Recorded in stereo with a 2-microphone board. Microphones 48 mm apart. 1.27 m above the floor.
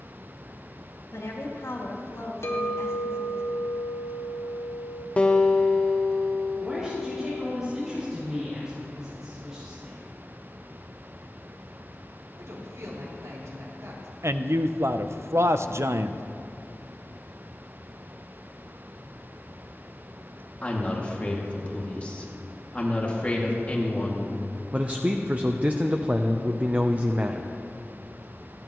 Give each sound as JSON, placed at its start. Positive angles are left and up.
{"t": 1.1, "sound": "a woman speaking", "side_deg": 80, "distance_m": 3.0}
{"t": 2.4, "sound": "a clink", "side_deg": 70, "distance_m": 1.7}
{"t": 5.2, "sound": "a guitar", "side_deg": 25, "distance_m": 0.7}
{"t": 6.5, "sound": "a woman speaking", "side_deg": -15, "distance_m": 3.0}
{"t": 12.4, "sound": "a woman speaking", "side_deg": -80, "distance_m": 3.0}
{"t": 14.2, "sound": "a man speaking", "side_deg": -65, "distance_m": 0.5}
{"t": 20.6, "sound": "a woman speaking", "side_deg": 25, "distance_m": 2.0}
{"t": 24.7, "sound": "a man speaking", "side_deg": -30, "distance_m": 0.6}